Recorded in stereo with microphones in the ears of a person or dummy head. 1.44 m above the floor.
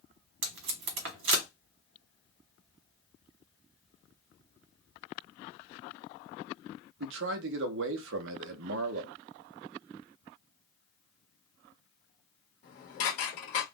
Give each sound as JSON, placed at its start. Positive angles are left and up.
{"t": 0.4, "sound": "tape being pulled", "side_deg": -65, "distance_m": 1.1}
{"t": 7.0, "sound": "a man speaking", "side_deg": -80, "distance_m": 0.7}
{"t": 12.6, "sound": "dishes clattering", "side_deg": 50, "distance_m": 0.8}